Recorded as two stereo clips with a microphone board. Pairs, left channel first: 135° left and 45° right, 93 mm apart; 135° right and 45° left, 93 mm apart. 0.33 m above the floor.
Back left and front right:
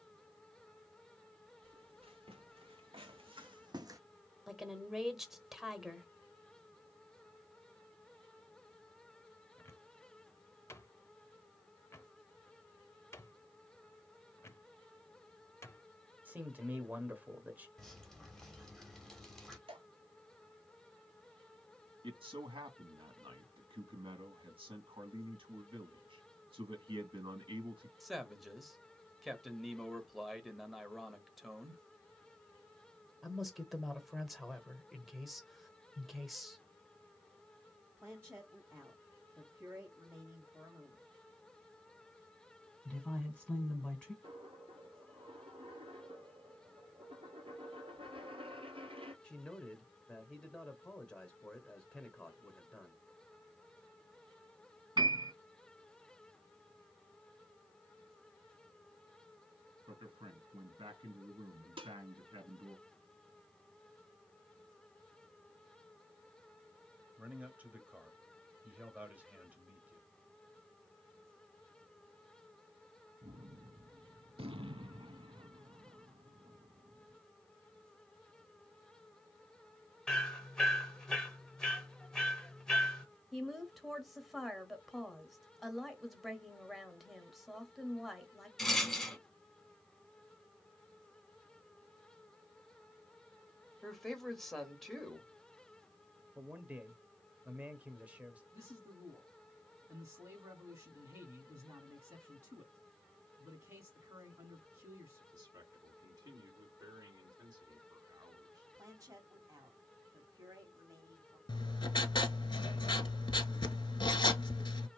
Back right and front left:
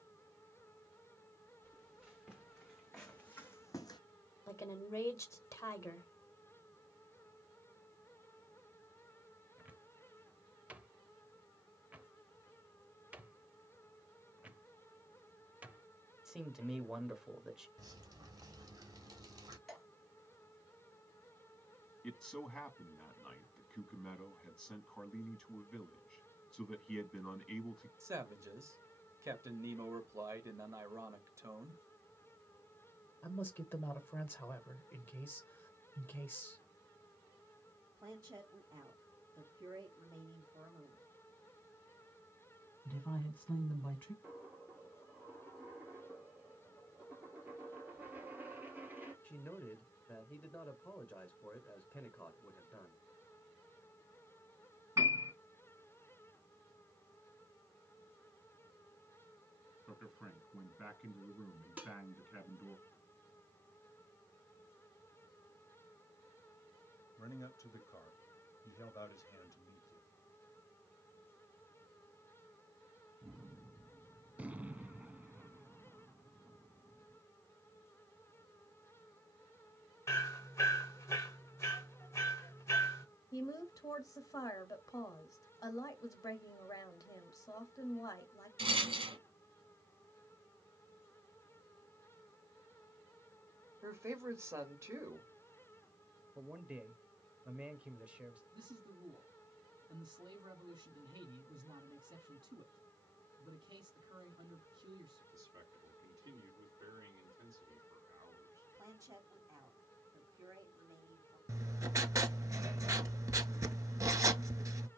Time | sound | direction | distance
1.6 | footsteps | 35° right | 2.5 m
4.5 | a woman speaking | 130° right | 1.0 m
9.6 | a cupboard door | 105° left | 0.6 m
16.2 | a man speaking | 25° right | 0.9 m
17.8 | dripping | 50° left | 1.6 m
19.7 | dripping | 50° right | 1.6 m
22.0 | a man speaking | 50° right | 2.5 m
28.0 | a man speaking | 45° left | 1.1 m
33.2 | a woman speaking | 135° right | 1.1 m
38.0 | a woman speaking | 5° left | 1.8 m
42.9 | a woman speaking | 165° right | 1.5 m
44.2 | a dropped coin | 25° right | 2 m
49.2 | a man speaking | 165° right | 0.8 m
55.0 | a piano | 10° right | 1.7 m
59.9 | a man speaking | 45° right | 3 m
61.8 | dishes clattering | 30° right | 2.5 m
67.2 | a man speaking | 105° right | 1.6 m
73.2 | a gunshot | 30° right | 0.5 m
80.1 | hammering | 150° right | 1.1 m
83.3 | a woman speaking | 135° right | 1.4 m
88.6 | a rattle | 45° left | 1.4 m
93.8 | a woman speaking | 50° left | 1.4 m
96.3 | a man speaking | straight ahead | 0.8 m
98.5 | a man speaking | 15° left | 2.5 m
105.3 | a man speaking | 5° left | 2.5 m
108.7 | a woman speaking | straight ahead | 2.5 m
111.5 | writing | 100° left | 0.8 m